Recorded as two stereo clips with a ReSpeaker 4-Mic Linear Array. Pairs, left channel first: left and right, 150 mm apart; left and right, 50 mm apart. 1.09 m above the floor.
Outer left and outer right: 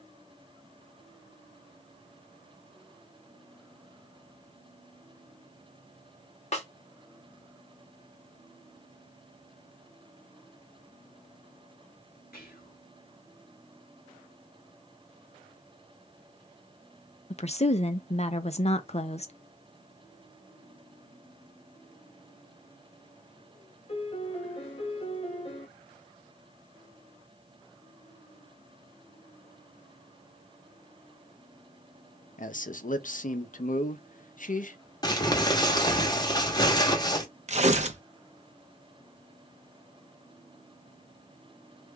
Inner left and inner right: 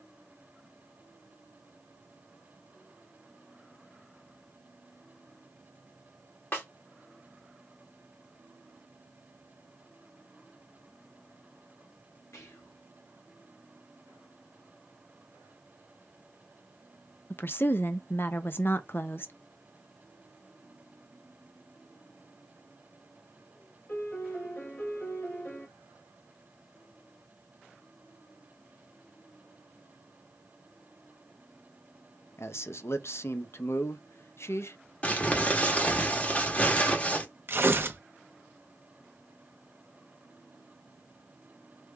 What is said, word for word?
But for Susan, the matter was not closed. As his lips seemed to move, she...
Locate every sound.
6.5 s a snare drum: 50° left (ahead or behind), 1.2 m
12.3 s whispering: 85° left, 1.6 m
17.3 s a woman speaking: 45° left (ahead or behind), 0.6 m
23.9 s a piano: 40° left (ahead or behind), 0.9 m
32.4 s a man speaking: 60° left (ahead or behind), 0.5 m
35.0 s crumpling: 25° left (ahead or behind), 0.9 m
37.5 s tearing paper: 50° right (ahead or behind), 0.7 m